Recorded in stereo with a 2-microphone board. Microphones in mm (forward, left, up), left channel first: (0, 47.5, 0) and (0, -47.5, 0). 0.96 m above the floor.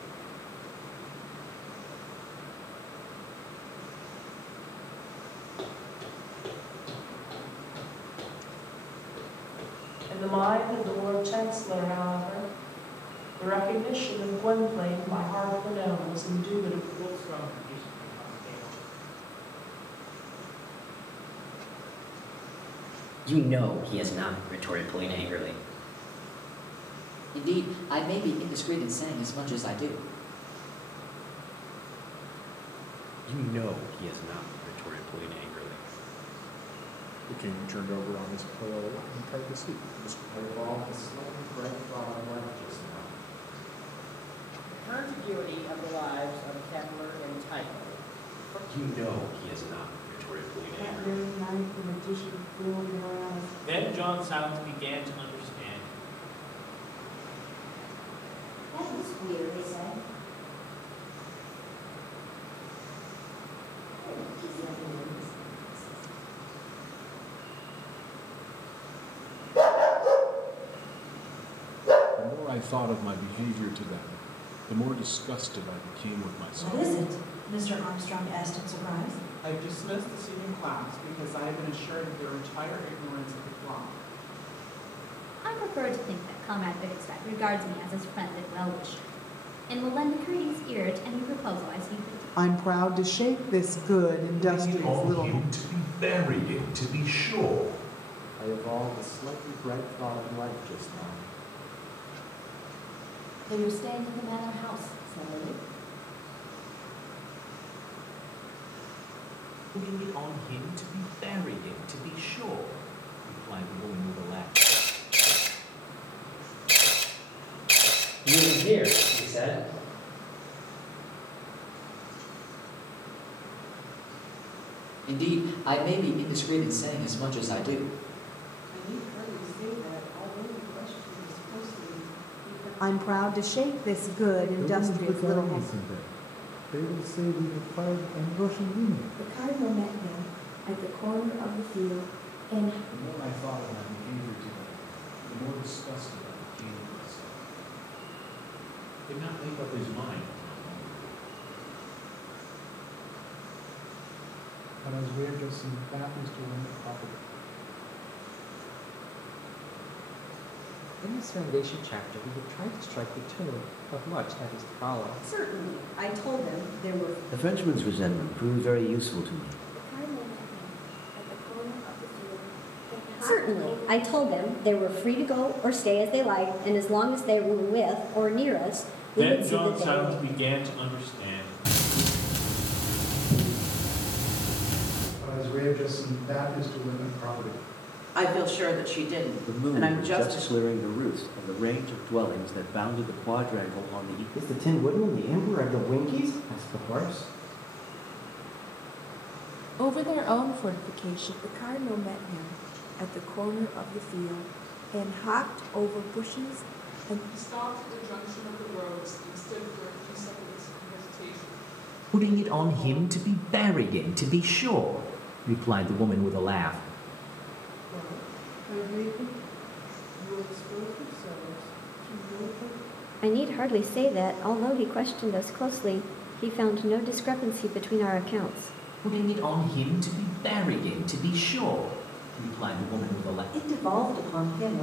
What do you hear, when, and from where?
5.6 s footsteps: centre (ahead or behind), 3 m; by 11.0 s 40° left (ahead or behind), 4.5 m
10.1 s a woman speaking: 10° right (ahead or behind), 4 m
16.9 s a man speaking: 25° left (ahead or behind), 4 m
23.3 s a man speaking: 20° right (ahead or behind), 1.3 m
27.3 s a man speaking: 80° left, 1.7 m
33.3 s a man speaking: 20° right (ahead or behind), 0.6 m
37.3 s a man speaking: 30° left (ahead or behind), 0.7 m
40.3 s a man speaking: 35° left (ahead or behind), 3 m
44.7 s a man speaking: 65° left (ahead or behind), 1.3 m
48.7 s a man speaking: 15° left (ahead or behind), 2.5 m
50.8 s a woman speaking: 30° left (ahead or behind), 4 m
53.6 s a man speaking: 5° left (ahead or behind), 2.5 m
58.7 s a woman speaking: 65° left (ahead or behind), 3.5 m
64.0 s a woman speaking: 35° left (ahead or behind), 3.5 m
69.5 s a dog barking: 60° left (ahead or behind), 4 m
72.2 s a man speaking: 65° right (ahead or behind), 0.6 m
76.6 s a woman speaking: 45° left (ahead or behind), 4 m
79.4 s a woman speaking: 70° left (ahead or behind), 3.5 m
85.4 s a woman speaking: 20° right (ahead or behind), 1.0 m
92.4 s a woman speaking: 40° left (ahead or behind), 0.6 m
94.4 s a man speaking: 30° right (ahead or behind), 4 m
98.4 s a man speaking: 20° left (ahead or behind), 1.7 m
103.5 s a woman speaking: 65° left (ahead or behind), 1.9 m
109.7 s a man speaking: 25° right (ahead or behind), 1.3 m
114.5 s a camera shutter: 75° right (ahead or behind), 1.1 m
118.2 s a man speaking: 60° left (ahead or behind), 1.9 m
125.1 s a man speaking: 80° left, 1.9 m
128.7 s a woman speaking: 10° left (ahead or behind), 3 m
132.8 s a woman speaking: 35° left (ahead or behind), 0.7 m
134.6 s a man speaking: 30° left (ahead or behind), 0.7 m
139.2 s a woman speaking: 55° right (ahead or behind), 1.5 m
142.9 s a man speaking: 65° left (ahead or behind), 1.8 m
149.1 s a man speaking: centre (ahead or behind), 1.5 m
154.8 s a man speaking: 75° right (ahead or behind), 0.9 m
161.0 s a man speaking: 40° left (ahead or behind), 0.6 m
165.2 s a woman speaking: 60° left (ahead or behind), 1.4 m
167.3 s a man speaking: 20° left (ahead or behind), 0.8 m
169.8 s a woman speaking: 25° left (ahead or behind), 1.6 m
173.2 s a woman speaking: 65° left (ahead or behind), 1.0 m
179.2 s a man speaking: 60° left (ahead or behind), 1.5 m
181.7 s a thud: 85° left, 3 m
185.2 s a man speaking: 55° left (ahead or behind), 3 m
188.2 s a woman speaking: 25° right (ahead or behind), 1.9 m
189.5 s a man speaking: 55° left (ahead or behind), 0.9 m
194.3 s a man speaking: 45° left (ahead or behind), 0.9 m
199.8 s a woman speaking: 55° left (ahead or behind), 0.6 m
201.4 s a woman speaking: 25° left (ahead or behind), 0.6 m
207.3 s a woman speaking: 45° left (ahead or behind), 3 m
212.1 s a man speaking: 30° right (ahead or behind), 0.5 m
217.9 s a woman speaking: 15° right (ahead or behind), 1.6 m
223.2 s a woman speaking: 15° left (ahead or behind), 0.5 m
229.0 s a man speaking: 45° left (ahead or behind), 1.2 m
233.5 s a woman speaking: 30° left (ahead or behind), 3 m